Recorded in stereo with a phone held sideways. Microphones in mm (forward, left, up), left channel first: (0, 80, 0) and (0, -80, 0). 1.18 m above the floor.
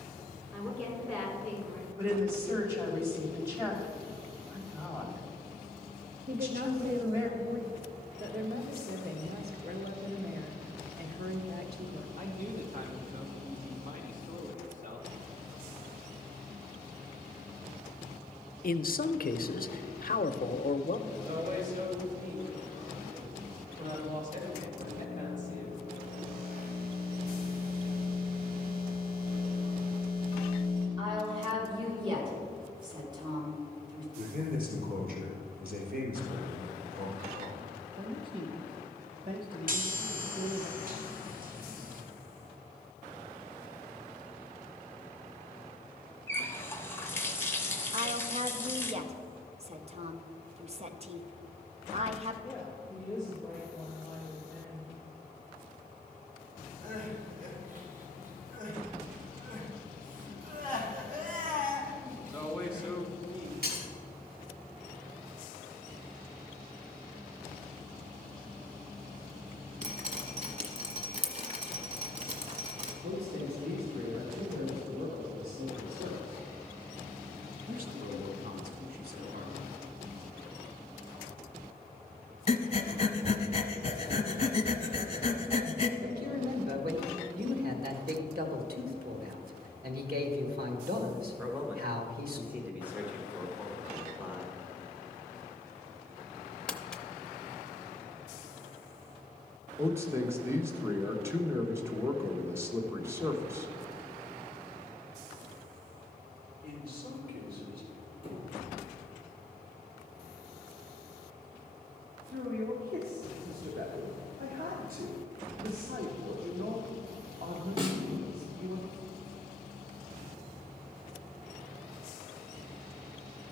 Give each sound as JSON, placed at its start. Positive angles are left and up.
{"t": 0.5, "sound": "a woman speaking", "side_deg": -5, "distance_m": 3.5}
{"t": 2.0, "sound": "a woman speaking", "side_deg": -15, "distance_m": 2.5}
{"t": 6.3, "sound": "a woman speaking", "side_deg": -70, "distance_m": 0.5}
{"t": 8.2, "sound": "a woman speaking", "side_deg": -80, "distance_m": 1.2}
{"t": 12.2, "sound": "a man speaking", "side_deg": -55, "distance_m": 1.7}
{"t": 18.6, "sound": "a man speaking", "side_deg": 60, "distance_m": 0.6}
{"t": 21.1, "sound": "a woman speaking", "side_deg": -55, "distance_m": 3.5}
{"t": 24.8, "sound": "a microwave", "side_deg": -65, "distance_m": 3.0}
{"t": 31.0, "sound": "a woman speaking", "side_deg": -25, "distance_m": 2.0}
{"t": 34.1, "sound": "a man speaking", "side_deg": -70, "distance_m": 3.0}
{"t": 38.0, "sound": "a man speaking", "side_deg": -60, "distance_m": 1.2}
{"t": 39.7, "sound": "a chime", "side_deg": -60, "distance_m": 1.3}
{"t": 46.3, "sound": "a running tap", "side_deg": 15, "distance_m": 0.8}
{"t": 47.9, "sound": "a woman speaking", "side_deg": -40, "distance_m": 0.8}
{"t": 52.4, "sound": "a woman speaking", "side_deg": 5, "distance_m": 2.5}
{"t": 56.8, "sound": "crying", "side_deg": -55, "distance_m": 1.9}
{"t": 62.1, "sound": "a woman speaking", "side_deg": -5, "distance_m": 1.7}
{"t": 63.6, "sound": "breaking glass", "side_deg": -70, "distance_m": 2.5}
{"t": 69.8, "sound": "dripping", "side_deg": -45, "distance_m": 1.1}
{"t": 73.0, "sound": "a man speaking", "side_deg": -85, "distance_m": 1.8}
{"t": 77.7, "sound": "a man speaking", "side_deg": -65, "distance_m": 1.7}
{"t": 82.5, "sound": "breathing", "side_deg": 40, "distance_m": 0.8}
{"t": 86.0, "sound": "a man speaking", "side_deg": -70, "distance_m": 1.4}
{"t": 91.4, "sound": "a man speaking", "side_deg": -10, "distance_m": 1.2}
{"t": 96.7, "sound": "crumpling", "side_deg": 5, "distance_m": 0.7}
{"t": 99.8, "sound": "a man speaking", "side_deg": -15, "distance_m": 0.9}
{"t": 106.6, "sound": "a man speaking", "side_deg": -70, "distance_m": 3.5}
{"t": 108.2, "sound": "a squeak", "side_deg": -35, "distance_m": 3.0}
{"t": 112.3, "sound": "a man speaking", "side_deg": -65, "distance_m": 1.2}
{"t": 117.8, "sound": "a snare drum", "side_deg": -30, "distance_m": 1.6}